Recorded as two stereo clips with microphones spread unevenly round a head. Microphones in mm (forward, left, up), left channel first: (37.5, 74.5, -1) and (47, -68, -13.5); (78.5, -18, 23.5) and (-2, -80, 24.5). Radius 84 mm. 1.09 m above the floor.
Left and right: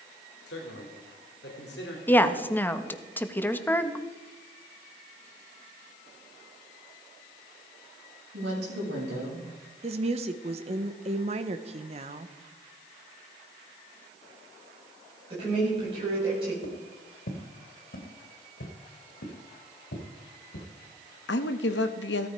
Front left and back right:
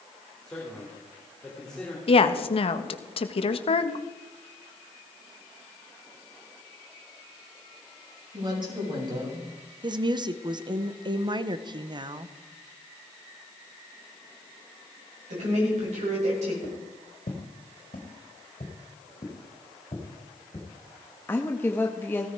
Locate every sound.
0.5 s a man speaking: 125° left, 3 m
2.1 s a woman speaking: 15° left, 1.4 m
8.3 s a woman speaking: 100° right, 7 m
9.8 s a woman speaking: 115° right, 1.0 m
15.3 s a woman speaking: 150° right, 7.5 m
16.6 s footsteps: 75° left, 3 m; by 20.7 s 105° left, 4.5 m
21.3 s a woman speaking: 115° left, 1.2 m